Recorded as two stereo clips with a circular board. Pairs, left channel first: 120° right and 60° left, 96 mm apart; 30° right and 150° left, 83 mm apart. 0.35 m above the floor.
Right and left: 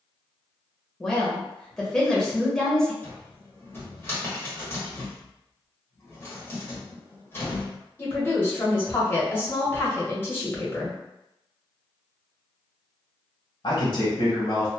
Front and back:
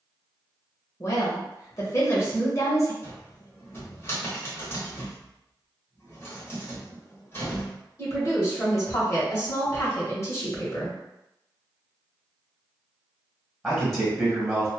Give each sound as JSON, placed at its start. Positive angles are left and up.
{"t": 1.0, "sound": "a woman speaking", "azimuth_deg": -40, "distance_m": 1.0}
{"t": 3.0, "sound": "a cupboard door", "azimuth_deg": -70, "distance_m": 1.2}
{"t": 8.0, "sound": "a woman speaking", "azimuth_deg": -65, "distance_m": 1.4}
{"t": 13.6, "sound": "a man speaking", "azimuth_deg": -120, "distance_m": 1.6}